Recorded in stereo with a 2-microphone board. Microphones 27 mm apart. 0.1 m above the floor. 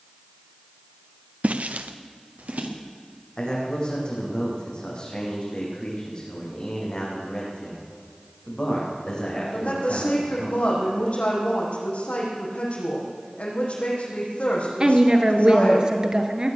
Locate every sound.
1.4 s footsteps: 60° right (ahead or behind), 0.8 m; by 2.7 s 75° right (ahead or behind), 2.5 m
3.4 s a man speaking: 35° left (ahead or behind), 6.5 m
9.5 s a woman speaking: 55° left (ahead or behind), 5 m
14.8 s a woman speaking: 35° right (ahead or behind), 1.5 m